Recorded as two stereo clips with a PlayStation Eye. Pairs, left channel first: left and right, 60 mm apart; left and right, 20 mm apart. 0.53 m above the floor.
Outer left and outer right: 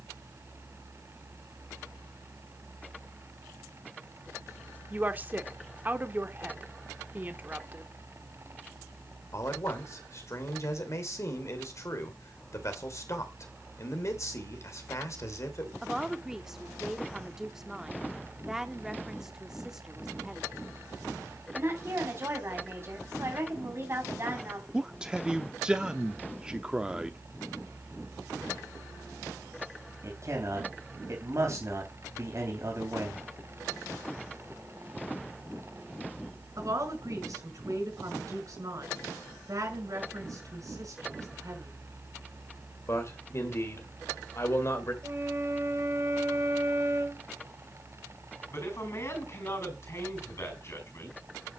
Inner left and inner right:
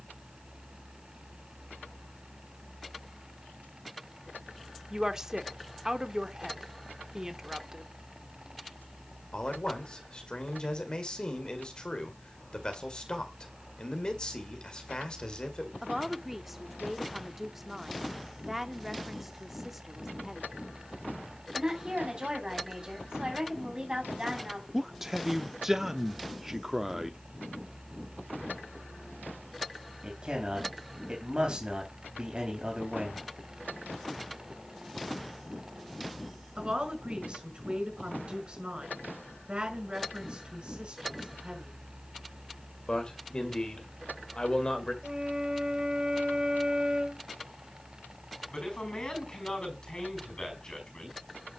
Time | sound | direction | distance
4.9 | a woman speaking | 30° right (ahead or behind) | 1.0 m
9.3 | a man speaking | 55° left (ahead or behind) | 2.5 m
15.8 | a woman speaking | 5° right (ahead or behind) | 0.8 m
21.5 | a woman speaking | 45° right (ahead or behind) | 4.5 m
24.7 | a man speaking | 15° right (ahead or behind) | 0.6 m
30.0 | a man speaking | 55° right (ahead or behind) | 3.5 m
36.6 | a woman speaking | 70° right (ahead or behind) | 5.5 m
42.9 | a man speaking | 50° left (ahead or behind) | 2 m
45.0 | a flute | 60° right (ahead or behind) | 2.5 m
48.5 | a man speaking | 50° left (ahead or behind) | 5 m